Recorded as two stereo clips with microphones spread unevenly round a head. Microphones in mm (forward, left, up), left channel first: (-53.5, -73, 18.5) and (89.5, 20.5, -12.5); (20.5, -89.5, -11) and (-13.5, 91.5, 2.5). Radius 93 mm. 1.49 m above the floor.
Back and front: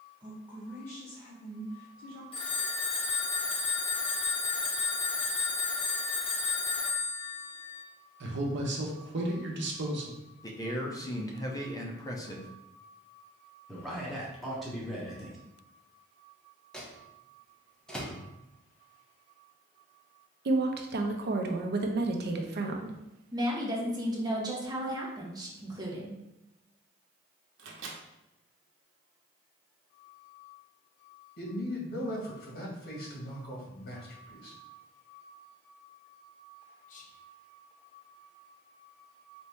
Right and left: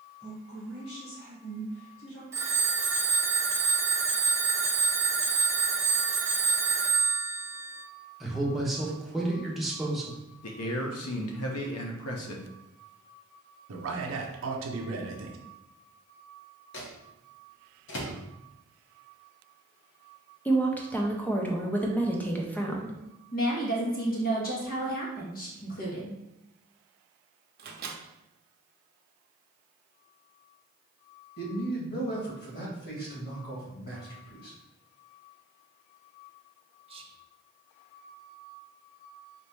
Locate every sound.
0.2 s a woman speaking: 30° right, 1.5 m; by 2.2 s 115° right, 2.5 m
2.3 s a phone ringing: 170° left, 0.5 m
8.2 s a man speaking: 15° left, 1.0 m
10.4 s a man speaking: 80° right, 0.8 m
13.7 s a man speaking: 120° left, 0.9 m
16.7 s a microwave: 65° right, 0.8 m
20.4 s a woman speaking: 5° left, 0.7 m
23.3 s a woman speaking: 35° right, 1.3 m
27.6 s a microwave: 65° left, 0.7 m
31.4 s a man speaking: 120° right, 1.5 m
36.9 s whispering: 160° left, 0.5 m